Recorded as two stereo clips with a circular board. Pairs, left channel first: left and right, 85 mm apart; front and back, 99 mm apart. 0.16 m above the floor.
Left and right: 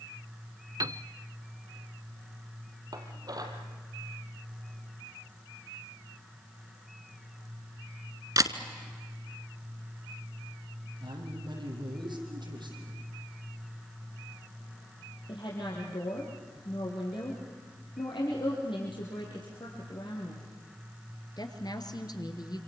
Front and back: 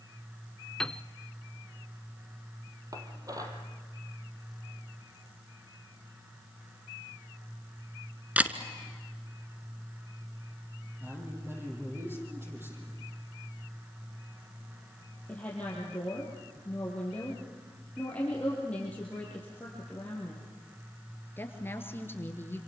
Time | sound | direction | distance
0.8 | a piano | 80° right | 0.6 m
2.9 | dishes clattering | 130° right | 2.5 m
8.4 | a camera shutter | 110° right | 1.2 m
11.0 | a man speaking | 115° right | 6.5 m
15.3 | a woman speaking | 75° left | 5 m
21.4 | a woman speaking | 65° left | 2.5 m